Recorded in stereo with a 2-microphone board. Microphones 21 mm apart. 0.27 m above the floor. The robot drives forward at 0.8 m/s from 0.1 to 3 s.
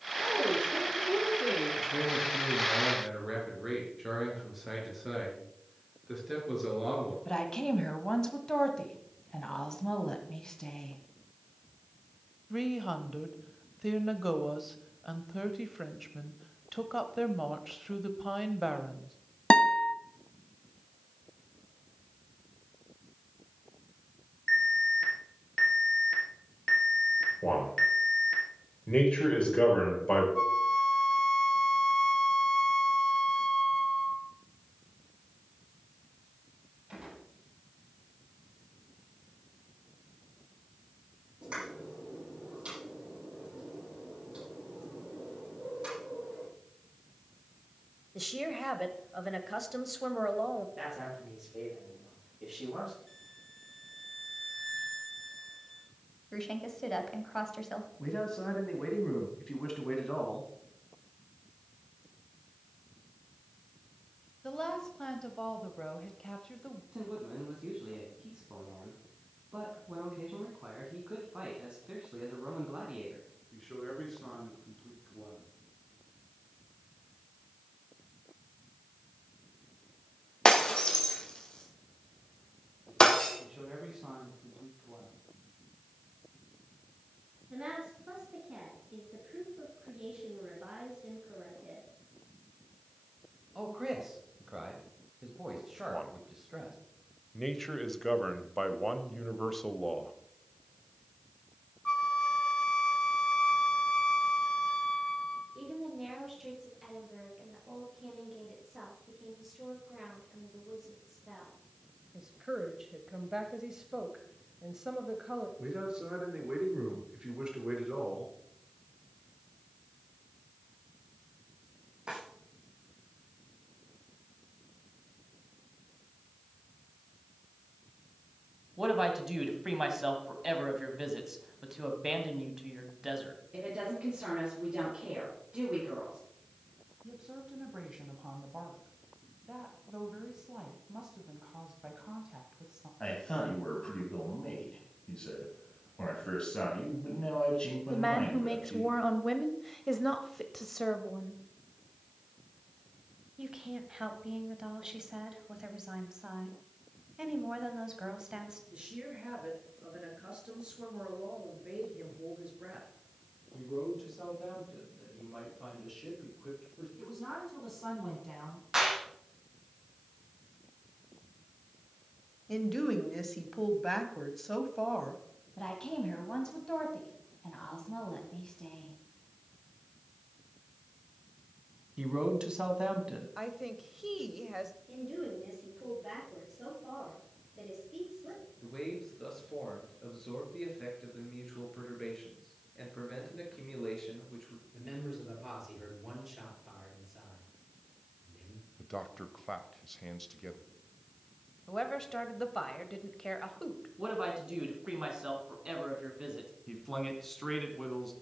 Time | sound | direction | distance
0.1 | a woman speaking | 40° right (ahead or behind) | 9 m
1.8 | a man speaking | centre (ahead or behind) | 6 m
7.2 | a woman speaking | 35° left (ahead or behind) | 1.5 m
12.5 | a woman speaking | 5° right (ahead or behind) | 1.1 m
19.5 | a guitar | 55° left (ahead or behind) | 0.9 m
24.5 | an alarm | 30° left (ahead or behind) | 4.5 m
27.4 | a man speaking | 75° left (ahead or behind) | 6 m
30.4 | a flute | 45° left (ahead or behind) | 0.8 m
36.9 | a gunshot | 60° right (ahead or behind) | 9 m
41.4 | a pop | 65° right (ahead or behind) | 8 m
48.1 | a woman speaking | 5° right (ahead or behind) | 1.1 m
50.8 | a man speaking | 20° right (ahead or behind) | 8 m
53.1 | a violin | 20° left (ahead or behind) | 1.9 m
56.3 | a woman speaking | 15° left (ahead or behind) | 1.5 m
58.0 | a man speaking | 30° left (ahead or behind) | 2 m
64.4 | a woman speaking | 30° left (ahead or behind) | 1.0 m
66.9 | a man speaking | 65° right (ahead or behind) | 2.5 m
73.5 | a man speaking | 15° left (ahead or behind) | 3.5 m
80.5 | breaking glass | 40° left (ahead or behind) | 3 m
83.4 | a man speaking | 40° right (ahead or behind) | 2 m
87.5 | a woman speaking | 65° right (ahead or behind) | 2.5 m
93.5 | a man speaking | 25° right (ahead or behind) | 1.7 m
95.9 | a man speaking | 5° left (ahead or behind) | 1.0 m
101.8 | a flute | 40° left (ahead or behind) | 0.5 m
105.5 | a woman speaking | 10° right (ahead or behind) | 6 m
112.1 | a woman speaking | 30° right (ahead or behind) | 1.0 m
115.6 | a man speaking | 60° right (ahead or behind) | 5 m
122.1 | a drawer | 50° right (ahead or behind) | 7 m
128.8 | a man speaking | 25° right (ahead or behind) | 2 m
133.5 | a woman speaking | 50° right (ahead or behind) | 7.5 m
137.0 | a woman speaking | 40° right (ahead or behind) | 1.6 m
143.0 | a man speaking | 45° left (ahead or behind) | 2.5 m
147.9 | a woman speaking | 5° left (ahead or behind) | 0.9 m
153.4 | a woman speaking | 40° right (ahead or behind) | 1.9 m
158.7 | a woman speaking | 75° right (ahead or behind) | 4.5 m
163.5 | a man speaking | 10° right (ahead or behind) | 6.5 m
167.0 | a woman speaking | centre (ahead or behind) | 8.5 m
168.7 | a clap | 25° right (ahead or behind) | 7.5 m
172.5 | a woman speaking | 15° left (ahead or behind) | 1.5 m
175.6 | a woman speaking | 35° left (ahead or behind) | 2.0 m
182.0 | a man speaking | 50° right (ahead or behind) | 1.9 m
183.4 | a woman speaking | 20° right (ahead or behind) | 0.9 m
184.9 | a woman speaking | 20° right (ahead or behind) | 7 m
188.6 | a man speaking | 20° left (ahead or behind) | 4 m
194.7 | a man speaking | 15° right (ahead or behind) | 6.5 m
198.8 | a man speaking | 10° left (ahead or behind) | 0.9 m
201.7 | a woman speaking | 20° left (ahead or behind) | 1.3 m
204.0 | a man speaking | 55° right (ahead or behind) | 3 m
206.7 | a man speaking | 10° left (ahead or behind) | 2 m